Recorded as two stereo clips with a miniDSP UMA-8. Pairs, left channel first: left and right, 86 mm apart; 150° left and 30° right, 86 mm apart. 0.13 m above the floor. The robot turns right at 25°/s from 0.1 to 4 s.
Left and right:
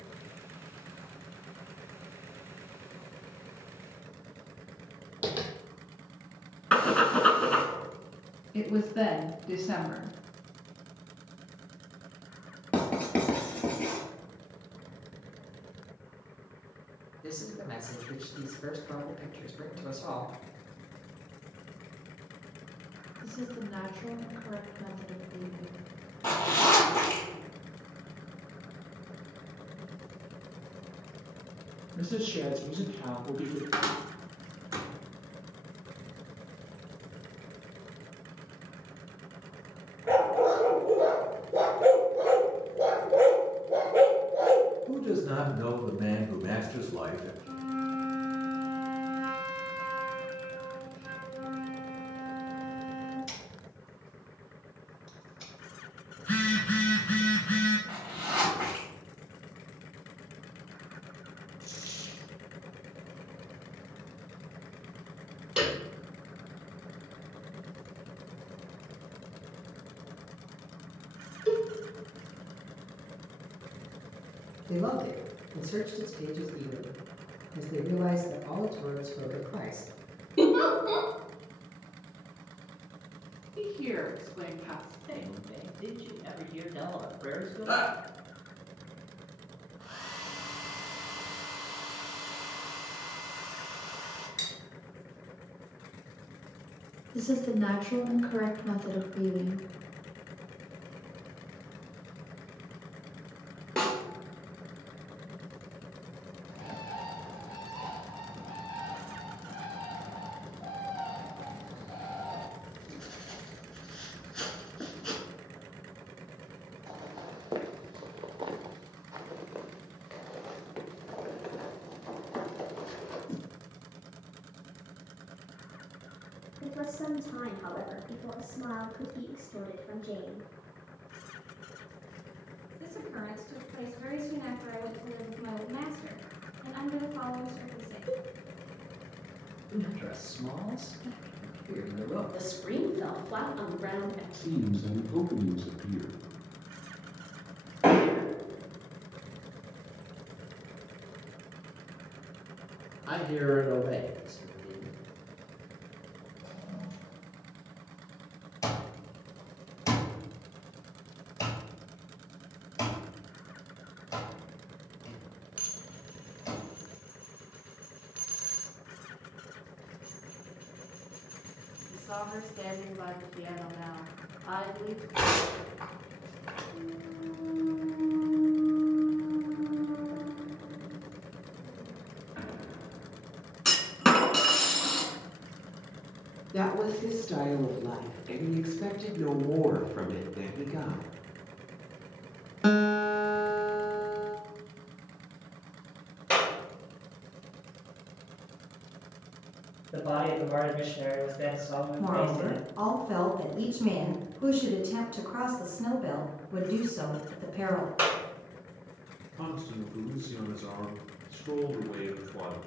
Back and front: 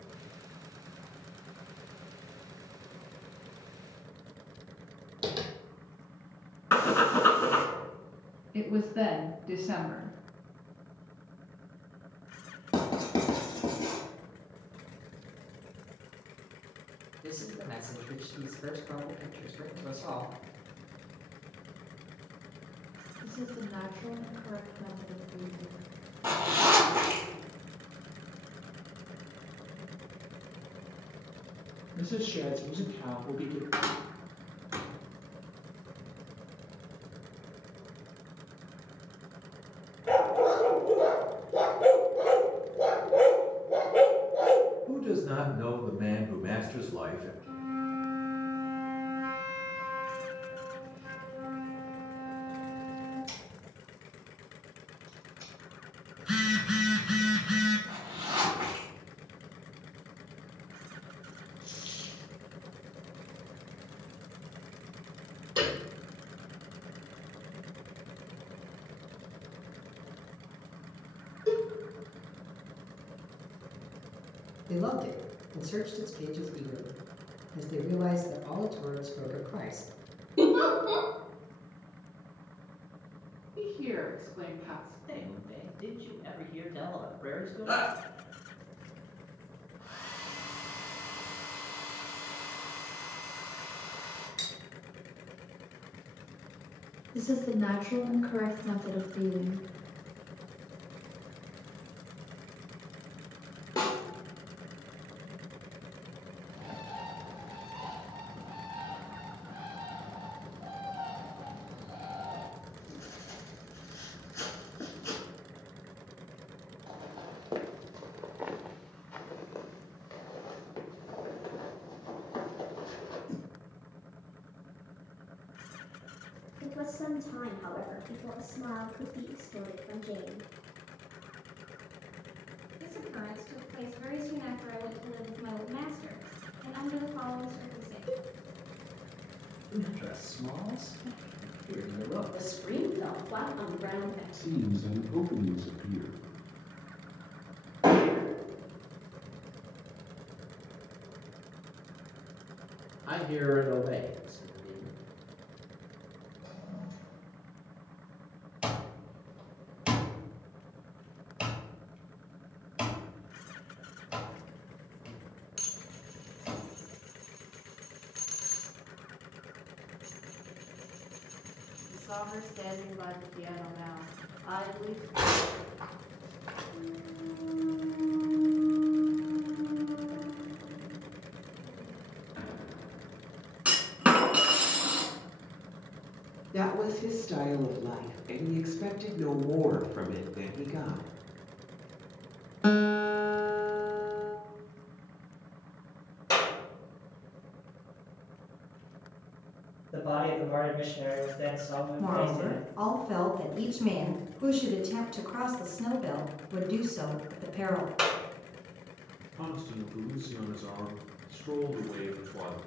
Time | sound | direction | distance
5.2 | tapping | 20° right | 1.0 m
6.7 | breathing | 150° left | 0.6 m
8.5 | a woman speaking | 5° left | 1.2 m
12.7 | writing | 160° left | 1.1 m
17.2 | a man speaking | 25° left | 1.4 m
23.2 | a woman speaking | 5° left | 1.9 m
26.2 | a zipper | 30° left | 1.0 m
31.9 | a woman speaking | 165° right | 1.9 m
33.7 | a cupboard door | 70° right | 0.6 m
40.1 | a dog barking | 145° right | 0.8 m
44.9 | a man speaking | 75° right | 1.1 m
47.4 | a flute | 20° right | 1.1 m
53.3 | scissors | 10° right | 2 m
56.2 | a phone buzzing | 45° left | 0.8 m
57.9 | a zipper | 15° right | 1.9 m
61.6 | a dropped coin | 135° left | 1.0 m
65.6 | a piano | 10° right | 1.8 m
71.5 | a cowbell | 15° right | 0.8 m
74.7 | a man speaking | 115° right | 1.2 m
80.4 | a giggle | 10° left | 1.4 m
83.6 | a woman speaking | 5° left | 1.5 m
85.1 | a man speaking | 165° right | 1.7 m
87.7 | a shout | 115° left | 1.4 m
89.8 | a hair dryer | 175° left | 1.3 m
94.4 | cutlery clinking | 125° left | 1.2 m
97.1 | a woman speaking | 170° left | 1.5 m
103.8 | a snare drum | 170° left | 1.5 m
106.5 | a bird | 15° right | 1.8 m
112.6 | writing | 165° left | 1.1 m
116.9 | footsteps | 45° right | 1.2 m
123.3 | a whoosh | 120° left | 0.5 m
126.6 | a woman speaking | 140° left | 1.3 m
132.8 | a woman speaking | 65° right | 1.5 m
138.1 | a cowbell | 70° left | 0.7 m
139.7 | a man speaking | 165° left | 1.8 m
142.3 | a woman speaking | 175° left | 1.8 m
144.3 | a man speaking | 160° left | 1.4 m
147.8 | hammering | 20° right | 2 m
153.1 | a man speaking | 5° left | 1.8 m
156.4 | a toilet flushing | 135° left | 1.5 m
158.6 | an alarm clock | 45° left | 1.1 m
165.6 | dishes clattering | 125° right | 0.8 m
171.9 | a woman speaking | 130° left | 1.1 m
175.1 | tearing paper | 10° left | 1.9 m
176.7 | a clunk | 165° left | 1.2 m
183.7 | a clunk | 10° left | 0.6 m
186.5 | a woman speaking | 135° left | 1.3 m
192.6 | a guitar | 165° right | 0.5 m
196.3 | a clap | 165° left | 1.9 m
199.9 | a man speaking | 170° left | 1.8 m
202.0 | a woman speaking | 90° right | 1.2 m
208.0 | a clap | 105° right | 0.9 m
209.3 | a man speaking | 50° right | 1.6 m